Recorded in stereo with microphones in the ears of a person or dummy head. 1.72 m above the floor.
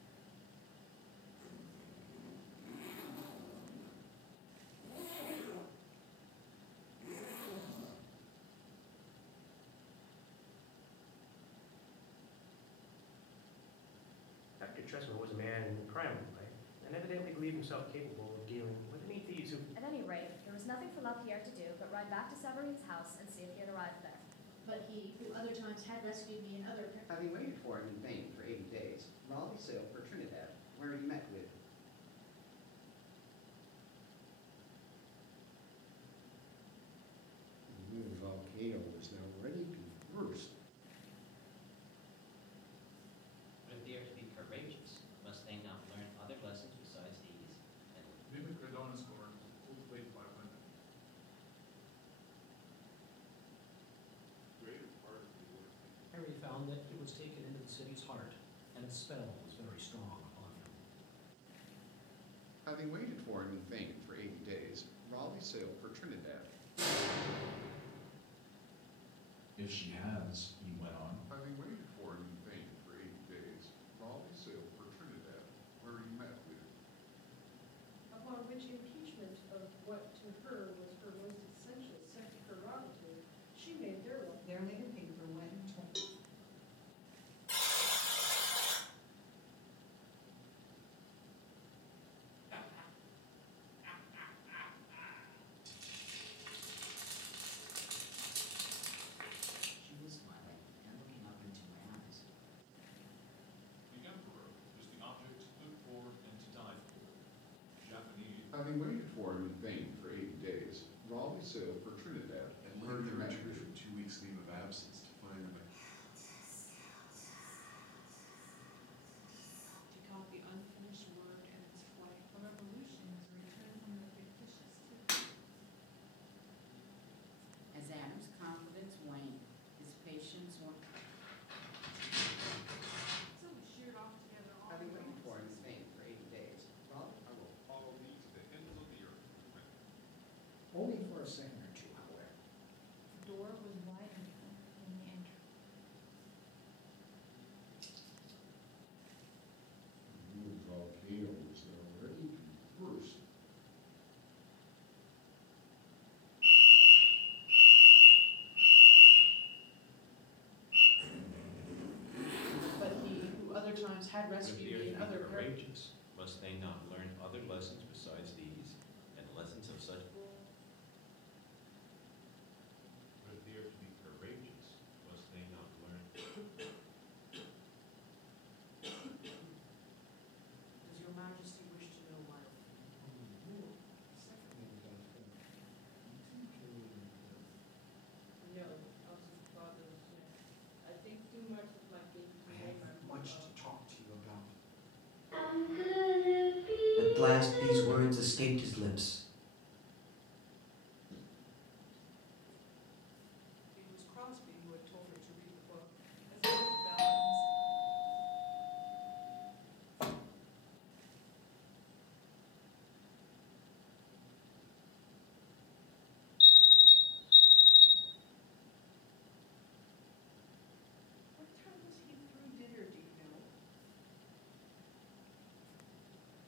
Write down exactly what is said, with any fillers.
Tressor was a man in crime life, and evidently believed himself capable of dealing with any thieves who... At any rate, there was nothing for Lapierre to do but ride back to Severine's house and see if he had arrived there. But he, who other times had rescued me in other... Having waited for him in vain for eighty days, Raleigh sailed for Trinidad, where he met with... The volcano was now ready to burst. Appear to be courageous. Must they not learn other lessons besides these? Mimic Redona scored, cultivate five hundred. Greater part of the work. Harry found that he was taken into the city's heart, and its spell was very strong upon him. Having waited for him in vain for eighty days, Raleigh sailed for Trinidad. If she has, he went on. Having waited for him in vain for eighty days, Raleigh sailed for Trinidad, where he met with him. Upon which impeachment of what to her was her most essential sex prerogative, she made their own. Their later paper went and told. Having waited for him in vain for eighty days, Raleigh sailed for Trinidad and learned the record for two weeks' leave of absence to find them. To call the unfinished word and its flight. A revolution is a return from the fictitious to. As Adam's confidence waned, his patience waned. So we sheared off together all. Having waited for him in vain for eighty days, Raleigh. I will follow thee to the ends of the earth. Only for a second or two, however. The door was wide open when he entered. The volcano was now ready to burst. But he, who other times had rescued me in other courageous, must they not learn other lessons besides these, and lessons of such? But if they are to be courageous, must they not learn? Does your Majesty wish to know why? No, also father, I think too much of my being. I have much to talk to you about. At last these words escaped his lips. It was Crosby who had told her to read the book. As a book balance. What time was he through dinner, do you know?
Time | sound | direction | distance
1.4 | a zipper | 20° left (ahead or behind) | 0.6 m
7.7 | a snare drum | 20° right (ahead or behind) | 0.8 m
14.6 | a man speaking | 65° left (ahead or behind) | 0.8 m
19.8 | a woman speaking | 30° left (ahead or behind) | 0.5 m
24.6 | a woman speaking | 60° right (ahead or behind) | 0.9 m
27.1 | a man speaking | 75° left (ahead or behind) | 0.7 m
37.7 | a man speaking | 60° right (ahead or behind) | 0.5 m
43.6 | a man speaking | 5° left (ahead or behind) | 1.3 m
48.2 | a man speaking | 15° right (ahead or behind) | 1.3 m
54.5 | a man speaking | 20° right (ahead or behind) | 2 m
56.1 | a man speaking | 15° left (ahead or behind) | 1.0 m
62.7 | a man speaking | 65° right (ahead or behind) | 0.5 m
66.8 | a door slam | 25° right (ahead or behind) | 1.1 m
69.6 | a man speaking | 15° right (ahead or behind) | 2 m
71.3 | a man speaking | 15° right (ahead or behind) | 0.9 m
78.1 | a woman speaking | centre (ahead or behind) | 1.9 m
84.4 | a woman speaking | 5° left (ahead or behind) | 1.1 m
86.0 | a cowbell | 5° right (ahead or behind) | 0.5 m
87.5 | a buzzer | 15° left (ahead or behind) | 1.7 m
92.5 | laughter | 30° left (ahead or behind) | 1.7 m
95.7 | frying | 25° right (ahead or behind) | 0.5 m
99.8 | a man speaking | 40° right (ahead or behind) | 1.3 m
103.9 | a man speaking | 30° right (ahead or behind) | 1.3 m
108.5 | a man speaking | 20° right (ahead or behind) | 2 m
112.6 | a man speaking | 35° right (ahead or behind) | 0.7 m
115.7 | whispering | 15° left (ahead or behind) | 1.8 m
119.9 | a woman speaking | 45° right (ahead or behind) | 0.8 m
122.3 | a woman speaking | 20° right (ahead or behind) | 0.5 m
125.1 | breaking glass | 45° left (ahead or behind) | 1.2 m
127.7 | a woman speaking | 45° right (ahead or behind) | 0.6 m
130.8 | tearing paper | 50° left (ahead or behind) | 1.2 m
133.4 | a woman speaking | 65° right (ahead or behind) | 0.5 m
134.7 | a man speaking | 40° left (ahead or behind) | 1.2 m
137.3 | a man speaking | 50° left (ahead or behind) | 0.5 m
138.6 | a cupboard door | 15° right (ahead or behind) | 1.6 m
140.7 | a man speaking | 25° left (ahead or behind) | 2.5 m
143.1 | a woman speaking | centre (ahead or behind) | 0.5 m
147.8 | a crack | 30° right (ahead or behind) | 1.7 m
150.1 | a man speaking | 40° right (ahead or behind) | 1.3 m
156.4 | a fire alarm | 15° right (ahead or behind) | 1.3 m
161.0 | a zipper | 50° right (ahead or behind) | 1.1 m
162.8 | a woman speaking | 20° right (ahead or behind) | 1.5 m
164.4 | a man speaking | 35° left (ahead or behind) | 0.8 m
170.1 | a piano | 10° right (ahead or behind) | 2 m
173.2 | a man speaking | 20° right (ahead or behind) | 0.6 m
176.1 | a cough | 5° left (ahead or behind) | 2 m
180.8 | a woman speaking | 55° left (ahead or behind) | 0.9 m
183.0 | a man speaking | 15° left (ahead or behind) | 1.9 m
188.4 | a woman speaking | 20° right (ahead or behind) | 1.6 m
192.5 | a man speaking | 45° left (ahead or behind) | 1.1 m
195.3 | singing | 15° right (ahead or behind) | 1.9 m
197.0 | a man speaking | 30° right (ahead or behind) | 0.9 m
201.1 | footsteps | 20° right (ahead or behind) | 1.8 m
203.8 | a woman speaking | 50° left (ahead or behind) | 1.1 m
206.4 | a doorbell | 30° left (ahead or behind) | 0.9 m
210.0 | a door slam | 30° left (ahead or behind) | 0.6 m
216.4 | a fire alarm | 25° left (ahead or behind) | 0.7 m
221.4 | a woman speaking | 15° left (ahead or behind) | 1.0 m